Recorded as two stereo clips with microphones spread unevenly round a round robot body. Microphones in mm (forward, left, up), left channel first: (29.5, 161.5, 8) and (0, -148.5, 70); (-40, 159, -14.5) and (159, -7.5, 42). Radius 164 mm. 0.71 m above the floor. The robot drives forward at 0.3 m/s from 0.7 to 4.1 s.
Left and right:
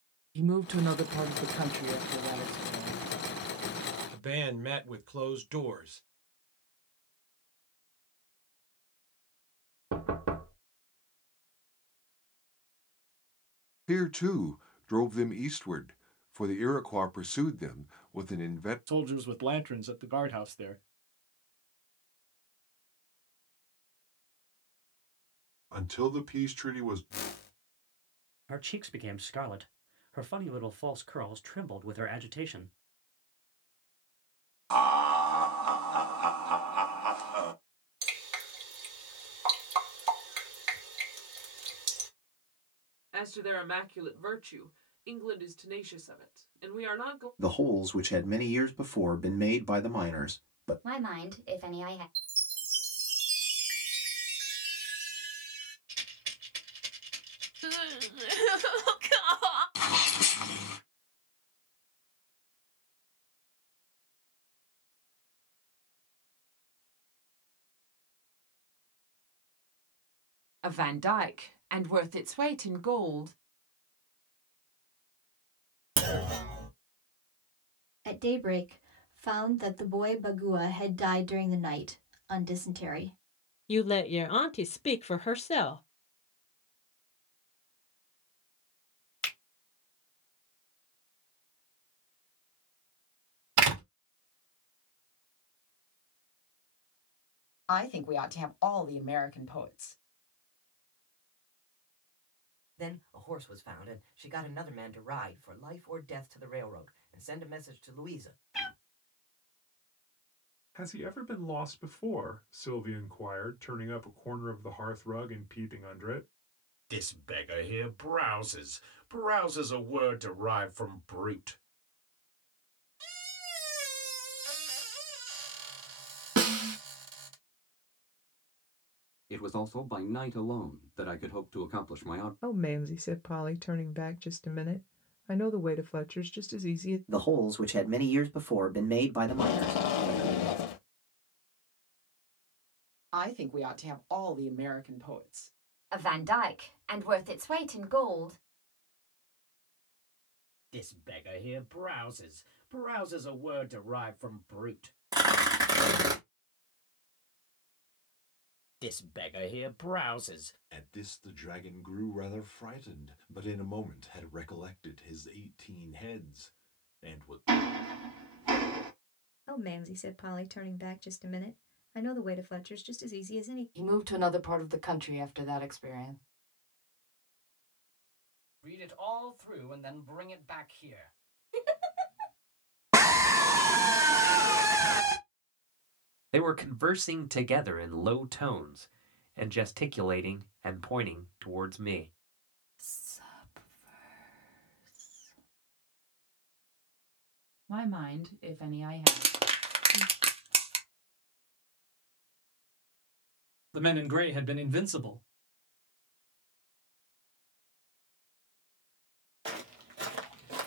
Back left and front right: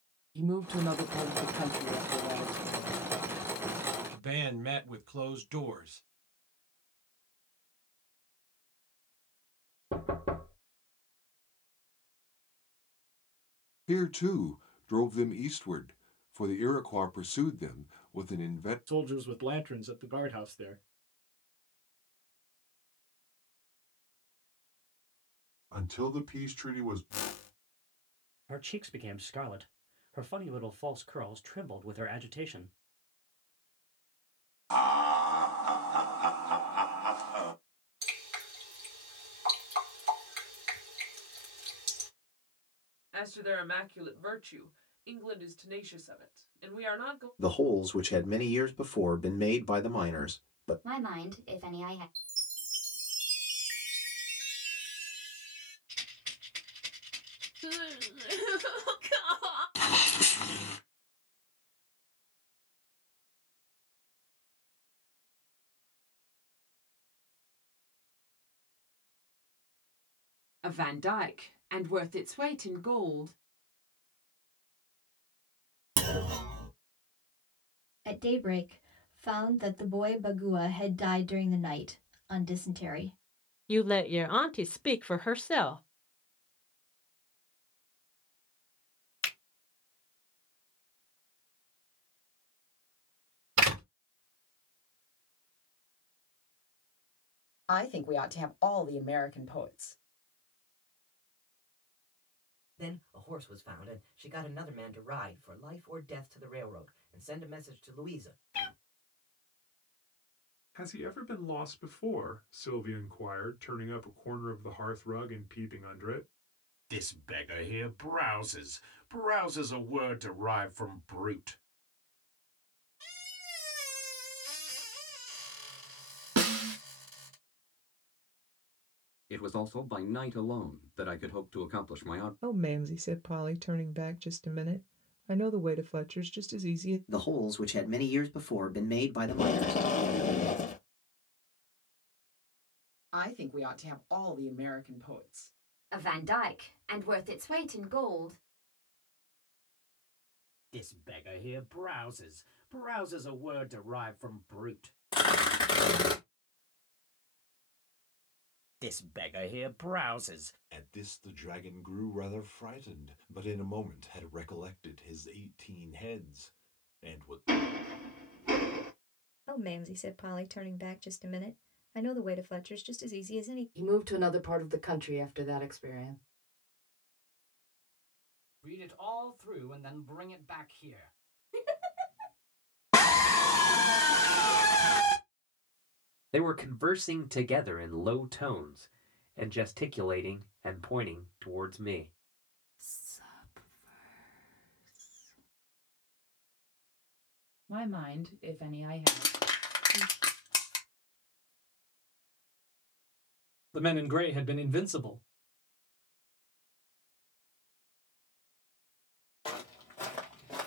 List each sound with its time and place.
0.3 s a woman speaking: 120° right, 0.6 m; by 3.0 s 165° right, 1.0 m
4.1 s a man speaking: 50° right, 0.9 m
9.9 s knocking: 115° right, 1.1 m
13.9 s a man speaking: 155° left, 0.6 m
18.9 s a man speaking: 80° right, 0.8 m
25.7 s a man speaking: 120° right, 1.9 m
27.1 s a whoosh: 140° left, 0.6 m
28.5 s a man speaking: 105° right, 0.8 m
34.7 s laughter: 60° right, 1.2 m
38.0 s dripping: 100° right, 1.7 m
43.1 s a woman speaking: 80° right, 1.5 m
47.4 s a man speaking: 175° left, 1.2 m
50.8 s a woman speaking: 110° right, 2.0 m
52.1 s a chime: 105° right, 1.0 m
55.9 s a rattle: 110° right, 1.9 m
57.6 s crying: 120° right, 0.6 m
59.8 s a sneeze: 85° left, 1.0 m
70.6 s a woman speaking: 105° right, 1.1 m
76.0 s a clunk: 50° right, 1.5 m
78.0 s a woman speaking: 120° right, 1.9 m
83.7 s a woman speaking: 85° left, 0.6 m
89.2 s a finger snap: 170° left, 1.7 m
93.6 s a door slam: 90° right, 1.6 m
97.7 s a woman speaking: 105° left, 1.0 m
102.8 s a man speaking: 120° right, 1.9 m
108.5 s a cat meowing: straight behind, 1.1 m
110.8 s a man speaking: 155° left, 1.2 m
116.9 s a man speaking: 65° right, 1.7 m
123.0 s a squeak: 105° right, 1.9 m
126.4 s a snare drum: 50° right, 1.6 m
129.3 s a man speaking: 155° left, 1.6 m
132.4 s a woman speaking: 25° left, 0.5 m
137.1 s a man speaking: 175° left, 1.2 m
139.3 s tape being pulled: 75° left, 0.6 m
143.1 s a woman speaking: 100° right, 1.4 m
145.9 s a woman speaking: 110° right, 2 m
150.7 s a man speaking: 135° right, 1.3 m
155.1 s tearing paper: straight behind, 1.2 m
158.8 s a man speaking: 55° left, 0.7 m
160.7 s a man speaking: 130° left, 1.1 m
167.5 s ticking: 115° right, 1.5 m
169.5 s a woman speaking: 110° left, 1.1 m
173.8 s a woman speaking: 110° right, 1.9 m
178.6 s a man speaking: 110° right, 2 m
181.5 s a giggle: 115° right, 1.1 m
182.9 s a scream: 170° left, 0.8 m
186.3 s a man speaking: 120° right, 1.0 m
192.8 s whispering: 95° right, 1.4 m
197.7 s a woman speaking: 110° right, 1.2 m
199.1 s crushing: 170° right, 0.6 m
203.7 s a man speaking: 140° right, 1.3 m
209.4 s footsteps: 140° right, 0.8 m; by 210.7 s 125° right, 1.3 m